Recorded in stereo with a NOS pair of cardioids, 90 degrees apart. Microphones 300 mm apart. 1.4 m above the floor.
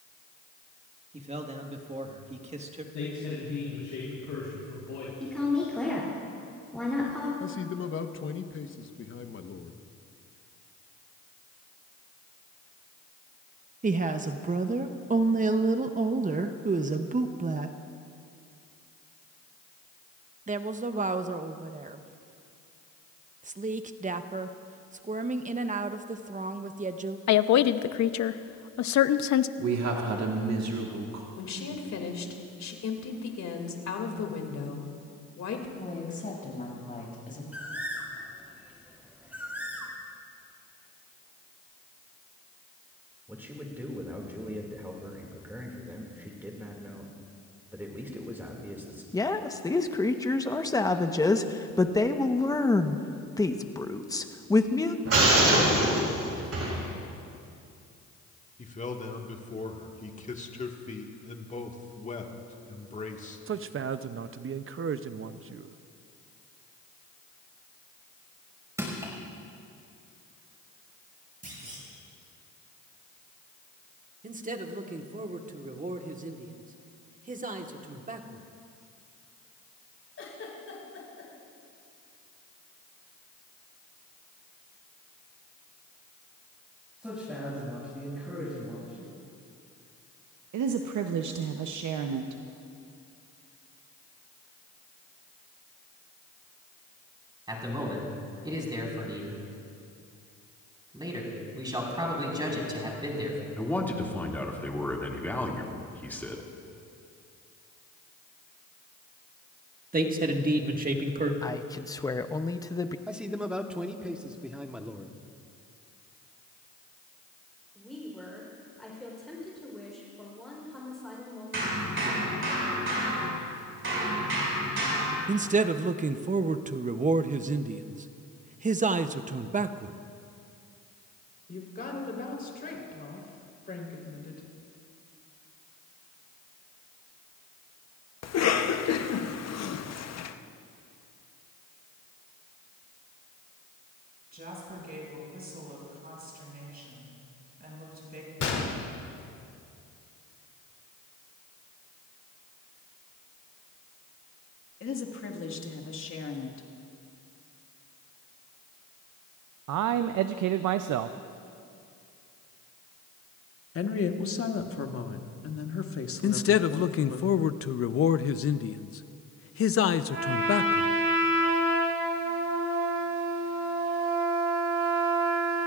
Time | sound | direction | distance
1.1 | a man speaking | 20° right | 1.6 m
2.9 | a man speaking | 65° left | 4 m
5.2 | a woman speaking | 5° left | 3 m
7.4 | a man speaking | 40° left | 1.1 m
13.8 | a woman speaking | 25° right | 0.7 m
20.5 | a woman speaking | 25° right | 0.8 m
27.3 | a woman speaking | 60° left | 0.7 m
29.6 | a man speaking | 55° right | 1.6 m
31.4 | a woman speaking | 55° left | 2.5 m
35.8 | a woman speaking | 25° left | 6.5 m
37.5 | a bird | 5° right | 2.5 m
43.3 | a man speaking | 5° right | 2.5 m
49.1 | a woman speaking | 10° left | 1.0 m
55.0 | breaking glass | 50° right | 5.5 m
58.6 | a man speaking | 25° left | 1.8 m
63.5 | a man speaking | 40° right | 0.7 m
68.8 | crushing | 10° right | 5.5 m
71.4 | a clunk | 25° right | 6.5 m
74.2 | a man speaking | 25° right | 1.4 m
80.2 | a giggle | 45° left | 5.5 m
87.0 | a man speaking | 5° right | 6.5 m
90.5 | a woman speaking | 70° right | 0.8 m
97.5 | a man speaking | 15° right | 5 m
103.6 | a man speaking | 5° left | 2.5 m
109.9 | a man speaking | 25° right | 1.7 m
111.4 | a man speaking | 10° left | 0.6 m
113.1 | a man speaking | 5° right | 1.1 m
117.8 | a woman speaking | straight ahead | 4 m
121.5 | hammering | 40° right | 6 m
125.3 | a man speaking | 25° right | 0.8 m
131.5 | a woman speaking | 30° left | 4 m
138.2 | a cough | 55° left | 0.9 m
144.3 | a woman speaking | 30° right | 6.5 m
148.4 | a gunshot | 60° left | 3 m
154.8 | a woman speaking | 40° left | 1.9 m
159.7 | a man speaking | 70° right | 0.6 m
163.8 | a woman speaking | 45° left | 1.4 m
166.2 | a man speaking | 45° left | 0.6 m
170.1 | a trumpet | 40° right | 3 m